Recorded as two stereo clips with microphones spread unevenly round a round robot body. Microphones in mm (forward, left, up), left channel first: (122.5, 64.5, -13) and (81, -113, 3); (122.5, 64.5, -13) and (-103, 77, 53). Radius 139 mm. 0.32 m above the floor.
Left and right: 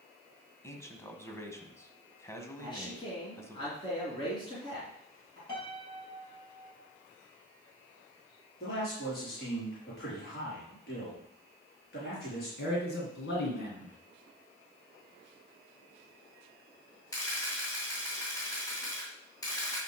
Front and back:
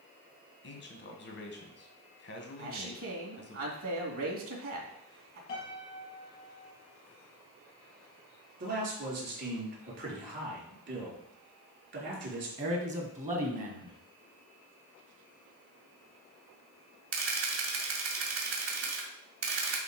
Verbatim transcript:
Ancient observations, casually as she came, as Anthea raised her head. The last was esteemed a pretty high bill. But after this, Eric is a bloody man.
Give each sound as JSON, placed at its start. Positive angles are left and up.
{"t": 0.6, "sound": "a man speaking", "azimuth_deg": 5, "distance_m": 1.9}
{"t": 2.6, "sound": "a man speaking", "azimuth_deg": 150, "distance_m": 3.0}
{"t": 5.5, "sound": "a piano", "azimuth_deg": 10, "distance_m": 5.5}
{"t": 8.6, "sound": "a man speaking", "azimuth_deg": 135, "distance_m": 5.5}
{"t": 12.6, "sound": "a man speaking", "azimuth_deg": 115, "distance_m": 2.5}
{"t": 17.1, "sound": "a camera shutter", "azimuth_deg": 150, "distance_m": 2.5}